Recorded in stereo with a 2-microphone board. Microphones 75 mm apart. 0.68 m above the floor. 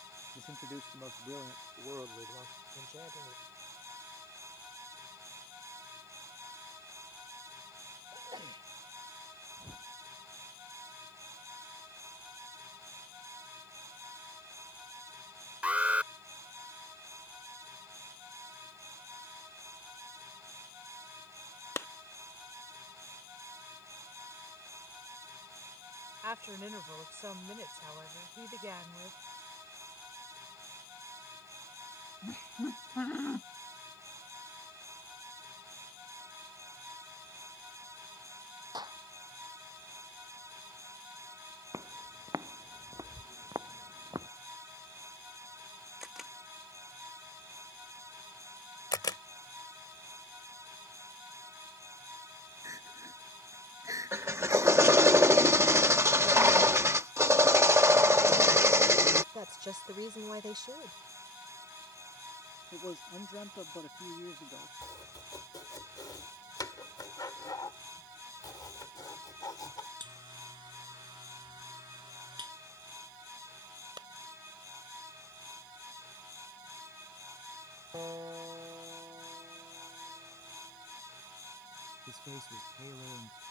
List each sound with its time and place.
0.3 s a man speaking: 20° left (ahead or behind); by 3.3 s 45° right (ahead or behind)
8.1 s a sneeze: 85° right
9.6 s a whoosh: 50° right (ahead or behind)
15.6 s an alarm: 20° right (ahead or behind)
21.8 s a clap: 35° left (ahead or behind)
26.2 s a woman speaking: 35° right (ahead or behind)
32.2 s laughter: 20° left (ahead or behind)
38.7 s a gunshot: 70° right (ahead or behind)
41.7 s footsteps: 50° right (ahead or behind); by 44.3 s 60° right (ahead or behind)
46.0 s a camera shutter: 5° right (ahead or behind)
48.9 s a camera shutter: 55° left (ahead or behind)
52.6 s crying: 50° right (ahead or behind)
54.1 s a drill: 40° right (ahead or behind)
59.3 s a woman speaking: 75° right (ahead or behind)
62.7 s a man speaking: 50° left (ahead or behind)
64.8 s chopping: 60° left (ahead or behind)
70.0 s a buzzer: 85° right
74.0 s a clap: 80° right
77.9 s a guitar: 60° right (ahead or behind)
82.1 s a man speaking: 60° right (ahead or behind)